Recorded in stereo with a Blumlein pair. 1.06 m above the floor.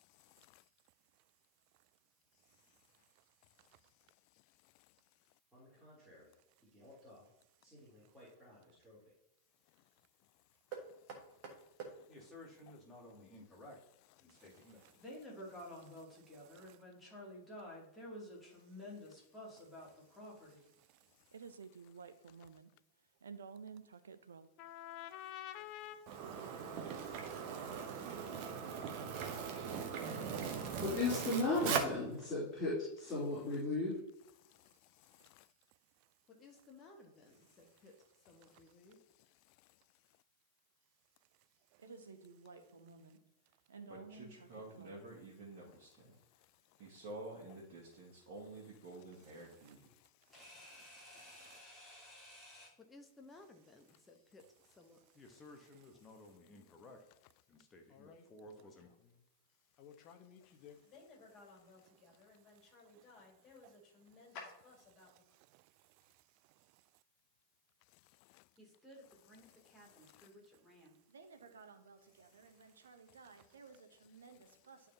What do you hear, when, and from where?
5.5 s a man speaking: 5° right, 3.5 m
10.7 s knocking: 45° right, 1.4 m
12.1 s a man speaking: 15° left, 2.5 m
15.0 s a woman speaking: 10° left, 2.5 m
21.3 s a woman speaking: 65° right, 0.5 m
24.6 s a trumpet: 40° left, 0.7 m
26.1 s a zipper: 45° right, 0.9 m
30.8 s a woman speaking: 20° left, 3.5 m
36.3 s a woman speaking: 25° left, 1.5 m
41.8 s a woman speaking: 65° right, 1.1 m
43.9 s a man speaking: 45° right, 1.7 m
50.3 s a camera shutter: 10° left, 3 m
52.8 s a woman speaking: 10° left, 1.0 m
55.1 s a man speaking: 20° left, 1.2 m
57.9 s a man speaking: 40° left, 1.1 m
60.9 s a woman speaking: 30° left, 4 m
64.3 s a clap: 40° left, 2 m
68.6 s a woman speaking: straight ahead, 3 m
71.1 s a woman speaking: 65° right, 0.9 m